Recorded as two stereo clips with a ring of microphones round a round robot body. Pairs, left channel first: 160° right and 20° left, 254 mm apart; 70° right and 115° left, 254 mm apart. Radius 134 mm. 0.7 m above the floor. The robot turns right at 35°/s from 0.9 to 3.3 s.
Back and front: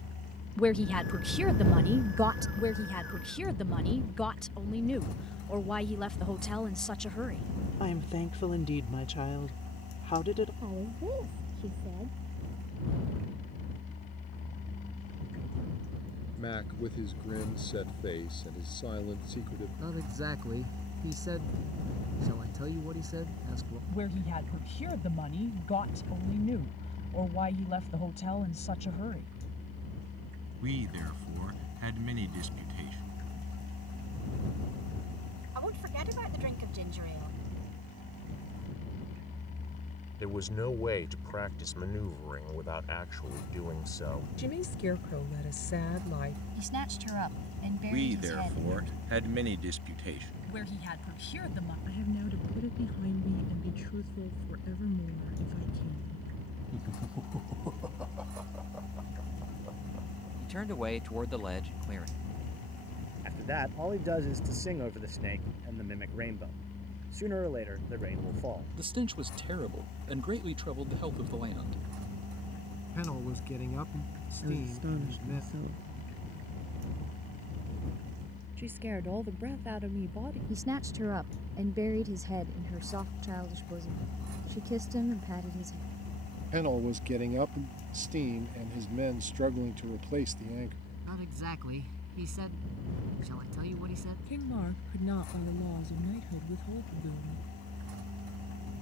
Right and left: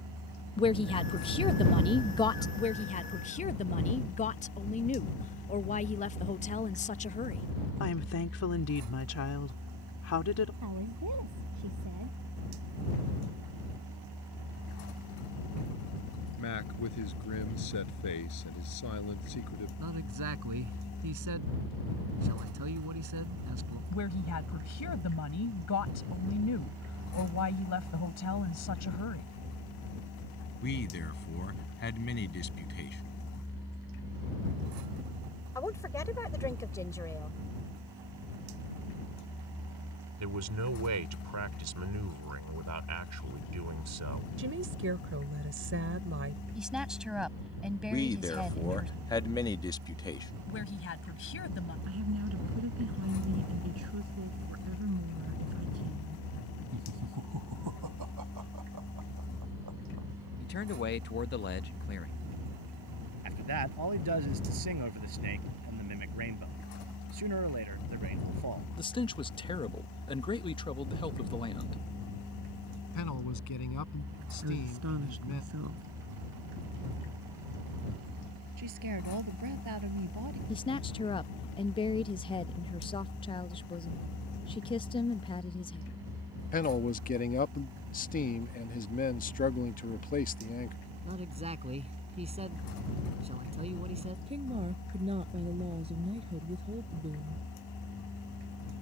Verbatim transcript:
Where he had procured the money, got where he had procured the money, got only knew, or why he left the hotel in such a hurry. I am thankful indeed, my child. How did it... How is this? She said. Mac, with his grim, set face and his silent, secretive... Not exactly. He said... Shall I tell you what he said? Asked what? Where he had procured the money, got only knew, or why he left the hotel in such a hurry. We, therefore, had many disputations. I won't forget about the drink of ginger ale. There was no way to practice maneuvering without actually doing so. Jimmy Scarecrow led a sad life. He snatched her up and buried we, his therefore, head in her. Had many disputations. Where he had procured the money. I have now to put it behind me and be truthful forevermore if I can. He turned away toward the ledge and clearing. After that, all he does is to sing over the snake and the mimic rainbow. Sooner or later, the rain will fall. The stench was terrible and greatly troubled the health of the land. Pennell was getting up and steam. Astonished myself. She scared all the breath out of me body. He snatched her up and buried his head in her soft, childish bosom. She kissed him and patted his hair. Pennell was getting up in steam and his men struggling to replace the anchor. Not exactly. He said... Shall I tell you what he said? King Mark could not by the laws of knighthood withhold the boon.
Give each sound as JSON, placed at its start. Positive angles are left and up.
{"t": 0.6, "sound": "a woman speaking", "azimuth_deg": -75}
{"t": 2.6, "sound": "a woman speaking", "azimuth_deg": -95}
{"t": 7.8, "sound": "a woman speaking", "azimuth_deg": -90}
{"t": 10.6, "sound": "a woman speaking", "azimuth_deg": 95}
{"t": 16.4, "sound": "a man speaking", "azimuth_deg": -85}
{"t": 19.8, "sound": "a man speaking", "azimuth_deg": 100}
{"t": 23.9, "sound": "a woman speaking", "azimuth_deg": -90}
{"t": 30.6, "sound": "a man speaking", "azimuth_deg": -15}
{"t": 35.5, "sound": "a woman speaking", "azimuth_deg": 10}
{"t": 40.2, "sound": "a man speaking", "azimuth_deg": 125}
{"t": 44.4, "sound": "a woman speaking", "azimuth_deg": 155}
{"t": 46.5, "sound": "a woman speaking", "azimuth_deg": 25}
{"t": 47.9, "sound": "a man speaking", "azimuth_deg": 5}
{"t": 50.5, "sound": "a woman speaking", "azimuth_deg": -110}
{"t": 51.9, "sound": "a woman speaking", "azimuth_deg": 145}
{"t": 56.7, "sound": "laughter", "azimuth_deg": 110}
{"t": 60.4, "sound": "a man speaking", "azimuth_deg": -70}
{"t": 63.2, "sound": "a man speaking", "azimuth_deg": 100}
{"t": 68.8, "sound": "a man speaking", "azimuth_deg": -20}
{"t": 73.0, "sound": "a man speaking", "azimuth_deg": -75}
{"t": 74.4, "sound": "a woman speaking", "azimuth_deg": 80}
{"t": 78.6, "sound": "a woman speaking", "azimuth_deg": 105}
{"t": 80.5, "sound": "a woman speaking", "azimuth_deg": -35}
{"t": 86.5, "sound": "a man speaking", "azimuth_deg": -25}
{"t": 91.0, "sound": "a man speaking", "azimuth_deg": 45}
{"t": 94.3, "sound": "a woman speaking", "azimuth_deg": 180}